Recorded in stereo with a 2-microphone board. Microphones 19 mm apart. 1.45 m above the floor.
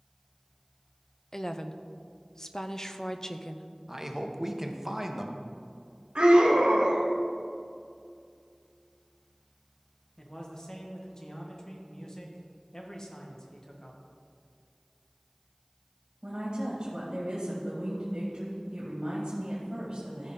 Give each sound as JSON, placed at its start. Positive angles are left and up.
{"t": 1.3, "sound": "a woman speaking", "side_deg": 20, "distance_m": 0.5}
{"t": 3.9, "sound": "a man speaking", "side_deg": -20, "distance_m": 0.9}
{"t": 6.2, "sound": "a scream", "side_deg": -55, "distance_m": 1.4}
{"t": 10.2, "sound": "a man speaking", "side_deg": 35, "distance_m": 1.5}
{"t": 16.2, "sound": "a woman speaking", "side_deg": -55, "distance_m": 2.0}